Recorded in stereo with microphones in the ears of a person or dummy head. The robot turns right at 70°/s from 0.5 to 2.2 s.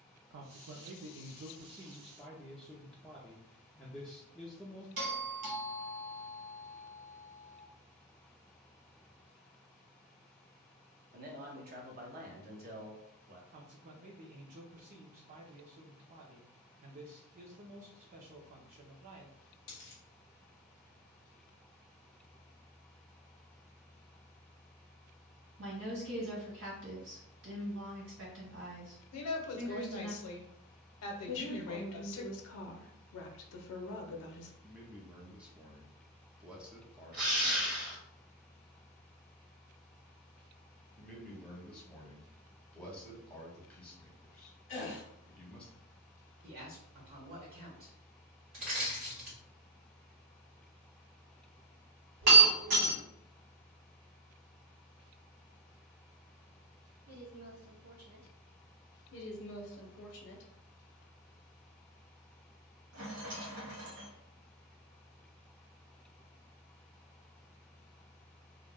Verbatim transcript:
Consequently, the angel proceeds by the assumed body, and this is the most And then on we travel by land until what? Consequently, the angel proceeds by the assumed body, and this is the most special function of life. My nosegays are for captives, dim, long-expectant eyes. You know, it's going nicely. At the Fisher junior rate of into his car, wrapped the fur rug about his... Made me learn this morning. Blessed are the made me learn this morning. Blessed are the peacemakers. You must... He asked, upon what account? It is most unfortunate. It is most unfortunate.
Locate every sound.
0.3 s a man speaking: 120° right, 0.5 m; by 4.9 s straight ahead, 0.5 m
5.0 s a doorbell: 75° right (ahead or behind), 1.1 m
11.1 s a man speaking: 45° right (ahead or behind), 0.7 m
13.5 s a man speaking: 40° right (ahead or behind), 0.6 m
19.7 s a dropped coin: 20° left (ahead or behind), 0.8 m
25.6 s a woman speaking: 85° right, 1.6 m
29.1 s a woman speaking: 85° left, 0.7 m
31.3 s a woman speaking: 75° left (ahead or behind), 0.5 m
34.6 s a man speaking: 10° right (ahead or behind), 0.5 m
37.1 s a drill: 40° right (ahead or behind), 1.3 m
41.0 s a man speaking: 5° left (ahead or behind), 1.1 m
44.7 s a gasp: 35° left (ahead or behind), 1.1 m
46.4 s a man speaking: 45° right (ahead or behind), 1.2 m
48.5 s crushing: 35° right (ahead or behind), 1.4 m
52.2 s breaking glass: 50° right (ahead or behind), 1.3 m
57.1 s a woman speaking: 75° right (ahead or behind), 1.0 m
59.1 s a woman speaking: 60° left (ahead or behind), 0.6 m
62.9 s a rattle: 85° right, 0.9 m